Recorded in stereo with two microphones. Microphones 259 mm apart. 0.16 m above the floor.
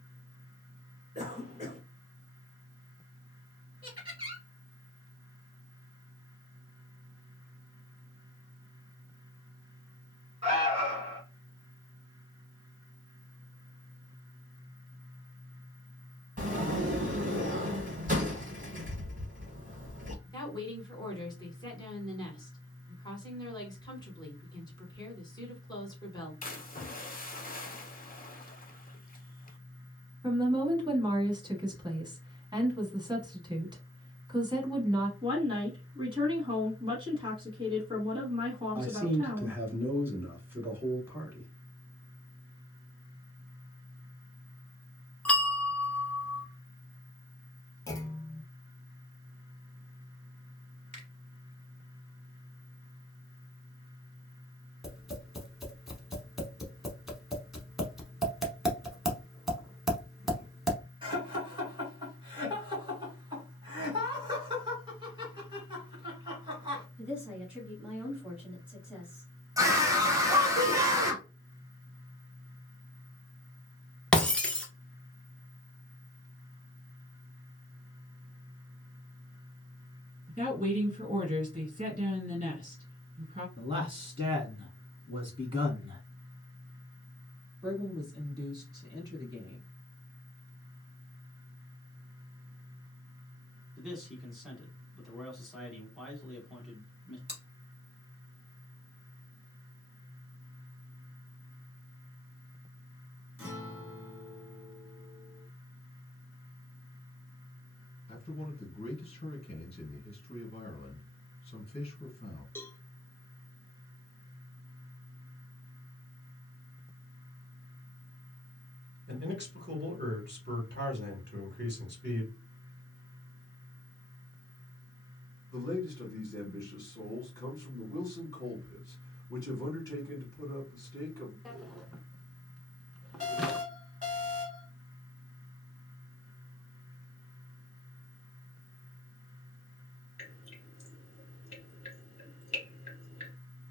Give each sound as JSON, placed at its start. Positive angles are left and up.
{"t": 1.1, "sound": "a cough", "side_deg": -25, "distance_m": 1.4}
{"t": 3.8, "sound": "laughter", "side_deg": -20, "distance_m": 1.5}
{"t": 10.4, "sound": "an alarm", "side_deg": -25, "distance_m": 1.6}
{"t": 16.4, "sound": "a sliding door", "side_deg": -30, "distance_m": 1.8}
{"t": 20.2, "sound": "a woman speaking", "side_deg": 15, "distance_m": 1.5}
{"t": 26.4, "sound": "a splash", "side_deg": 35, "distance_m": 0.7}
{"t": 30.2, "sound": "a woman speaking", "side_deg": -15, "distance_m": 1.1}
{"t": 35.2, "sound": "a woman speaking", "side_deg": -20, "distance_m": 1.2}
{"t": 38.8, "sound": "a man speaking", "side_deg": -10, "distance_m": 1.1}
{"t": 45.2, "sound": "a bell", "side_deg": 5, "distance_m": 0.9}
{"t": 47.9, "sound": "a clunk", "side_deg": 15, "distance_m": 0.6}
{"t": 50.9, "sound": "a finger snap", "side_deg": -30, "distance_m": 1.2}
{"t": 54.8, "sound": "tapping", "side_deg": 0, "distance_m": 0.8}
{"t": 61.0, "sound": "laughter", "side_deg": -20, "distance_m": 1.9}
{"t": 67.0, "sound": "a woman speaking", "side_deg": -5, "distance_m": 1.8}
{"t": 69.6, "sound": "a scream", "side_deg": -15, "distance_m": 1.0}
{"t": 74.1, "sound": "breaking glass", "side_deg": 5, "distance_m": 1.0}
{"t": 80.3, "sound": "a woman speaking", "side_deg": -25, "distance_m": 2.0}
{"t": 83.6, "sound": "a man speaking", "side_deg": -20, "distance_m": 1.8}
{"t": 87.6, "sound": "a woman speaking", "side_deg": -15, "distance_m": 1.5}
{"t": 93.8, "sound": "a man speaking", "side_deg": 0, "distance_m": 1.0}
{"t": 97.3, "sound": "chewing", "side_deg": -40, "distance_m": 1.0}
{"t": 103.4, "sound": "a guitar", "side_deg": -10, "distance_m": 1.8}
{"t": 108.1, "sound": "a man speaking", "side_deg": 25, "distance_m": 1.9}
{"t": 112.5, "sound": "a cowbell", "side_deg": 10, "distance_m": 0.6}
{"t": 119.1, "sound": "a man speaking", "side_deg": -40, "distance_m": 1.4}
{"t": 125.5, "sound": "a man speaking", "side_deg": 15, "distance_m": 1.8}
{"t": 131.4, "sound": "a drawer", "side_deg": 0, "distance_m": 0.6}
{"t": 133.2, "sound": "an alarm", "side_deg": -30, "distance_m": 1.6}
{"t": 140.2, "sound": "dripping", "side_deg": 25, "distance_m": 1.4}